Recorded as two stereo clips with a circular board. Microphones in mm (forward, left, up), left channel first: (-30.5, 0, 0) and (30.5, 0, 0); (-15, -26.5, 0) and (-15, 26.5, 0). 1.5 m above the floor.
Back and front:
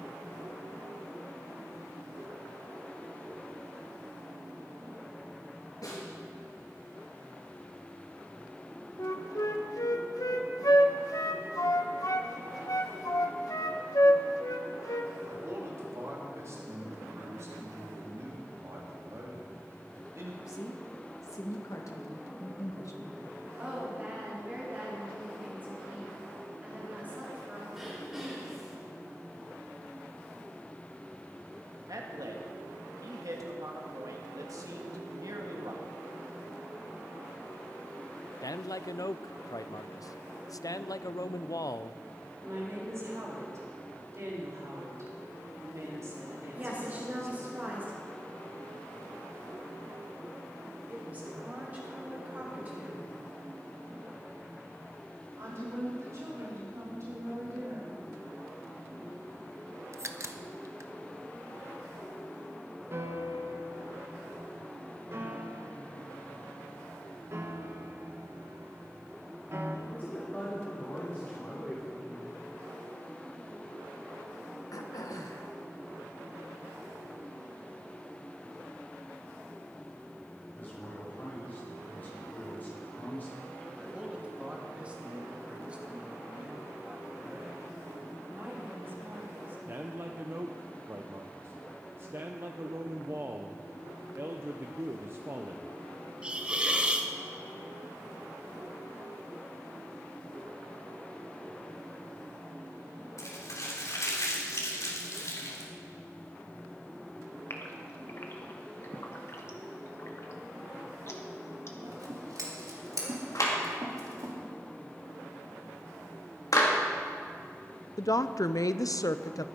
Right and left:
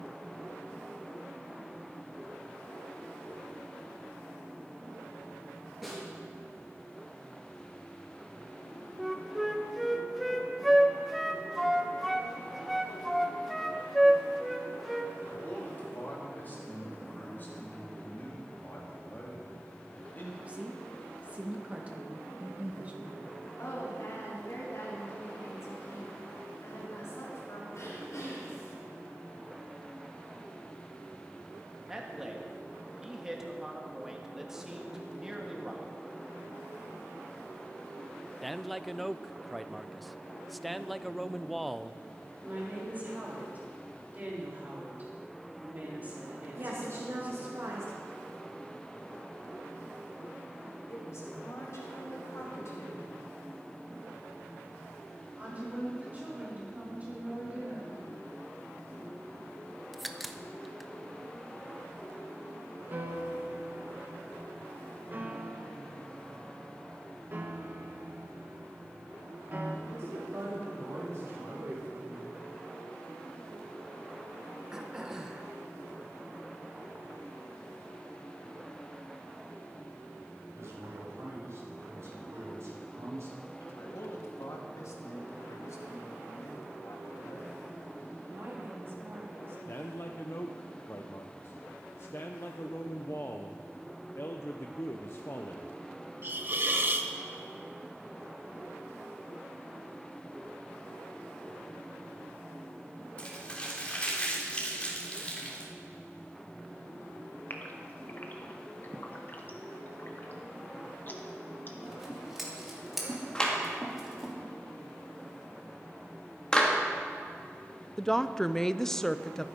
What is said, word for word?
Sydney cartoon in English. Oh, bad. Very bad in communicating to me. And then that sucks for all. At length, he hit upon a point that seemed nearly right. Stand like an oak, cried Marcus. Stand like a Roman wall. My name is Howard. Daniel Howard. Maynard said. Yes, and should not be surprised. A large colored cockatoo. I'm to look at the children to come to our dinner. Stand like an oak, cried Marcus. Stand like a Roman wall. Eldred the Good is fallen. The doctor made the circuit of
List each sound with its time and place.
5.8 s a snare drum: straight behind, 6.5 m
9.0 s a flute: straight behind, 1.1 m
15.2 s a man speaking: 40° right, 3.5 m
20.4 s a woman speaking: 155° left, 2 m
23.6 s a woman speaking: 65° right, 3 m
27.7 s throat clearing: 85° right, 5 m
31.9 s a man speaking: 10° left, 1.8 m
38.4 s a man speaking: straight behind, 0.5 m
42.4 s a woman speaking: 35° left, 4 m
46.5 s a woman speaking: 60° left, 2.5 m
50.9 s a woman speaking: 65° right, 4.5 m
55.4 s a woman speaking: 35° left, 5 m
59.9 s a crack: straight ahead, 0.7 m
62.9 s a piano: 40° left, 1.3 m
69.9 s a man speaking: 115° left, 3 m
74.7 s throat clearing: 170° left, 1.2 m
80.6 s a man speaking: 120° left, 5.5 m
83.8 s a man speaking: 70° right, 2 m
88.3 s a woman speaking: 50° left, 2.5 m
89.7 s a man speaking: 50° right, 0.7 m
96.2 s a hiss: 65° left, 1.1 m
103.2 s crumpling: 155° right, 3 m
107.5 s a gasp: 140° right, 1.4 m
111.8 s scissors: 5° left, 2.5 m
113.3 s a clap: 165° right, 2.5 m
118.0 s a woman speaking: 170° right, 0.6 m